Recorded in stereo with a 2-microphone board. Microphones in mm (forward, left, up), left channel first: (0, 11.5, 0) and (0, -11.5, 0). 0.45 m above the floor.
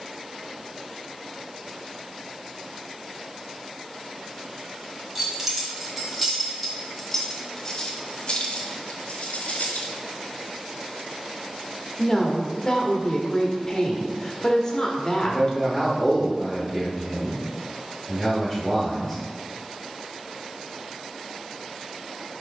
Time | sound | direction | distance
5.2 | keys jangling | 15° right (ahead or behind) | 1.9 m
12.0 | a woman speaking | 20° left (ahead or behind) | 1.1 m
15.2 | a man speaking | 5° right (ahead or behind) | 1.0 m